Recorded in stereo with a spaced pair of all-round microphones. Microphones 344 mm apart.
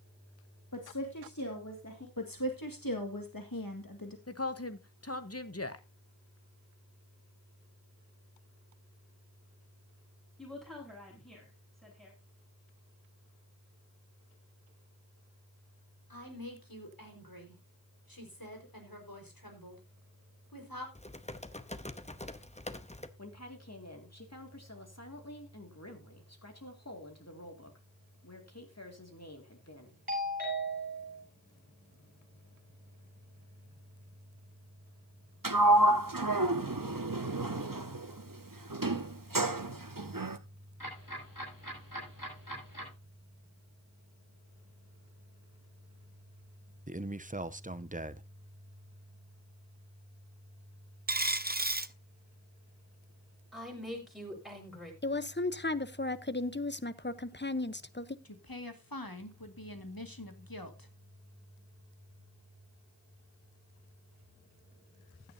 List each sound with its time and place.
0.7 s a woman speaking: 65° left (ahead or behind), 1.9 m; by 2.1 s 45° left (ahead or behind), 3 m
2.2 s a woman speaking: 75° left (ahead or behind), 1.9 m
4.3 s a woman speaking: 45° left (ahead or behind), 1.1 m
10.4 s a woman speaking: centre (ahead or behind), 8.5 m
16.1 s a woman speaking: 80° left, 5 m
20.9 s typing on a keyboard: 20° left (ahead or behind), 0.9 m
23.2 s a woman speaking: 50° left (ahead or behind), 2.5 m
30.1 s a doorbell: 25° right (ahead or behind), 8 m
35.4 s a sliding door: 70° right (ahead or behind), 1.1 m
40.8 s ticking: 65° left (ahead or behind), 8 m
46.9 s a man speaking: 25° right (ahead or behind), 0.7 m
51.1 s a dropped coin: 25° right (ahead or behind), 0.7 m
53.5 s a woman speaking: centre (ahead or behind), 6 m
55.0 s a woman speaking: 30° left (ahead or behind), 0.8 m
58.2 s a woman speaking: 85° left, 2 m